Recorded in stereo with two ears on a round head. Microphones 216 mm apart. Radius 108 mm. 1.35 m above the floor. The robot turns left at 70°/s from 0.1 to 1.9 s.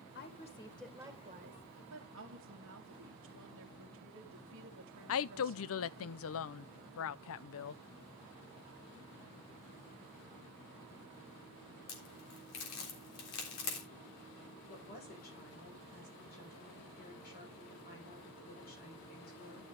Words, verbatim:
I perceived it likewise. But always enough for each one there contributed to the feet of the transgressor. I told you to let things alone, growled Captain Bill. What was it, child? asked the gentleman, peering sharply to find out what the little shiny things were.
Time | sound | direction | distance
0.1 | a woman speaking | 50° left | 1.6 m
2.1 | a woman speaking | 60° right (ahead or behind) | 2 m
5.1 | a woman speaking | 60° left (ahead or behind) | 0.6 m
11.9 | a crack | 75° left (ahead or behind) | 3.5 m
14.7 | a woman speaking | 40° left (ahead or behind) | 5 m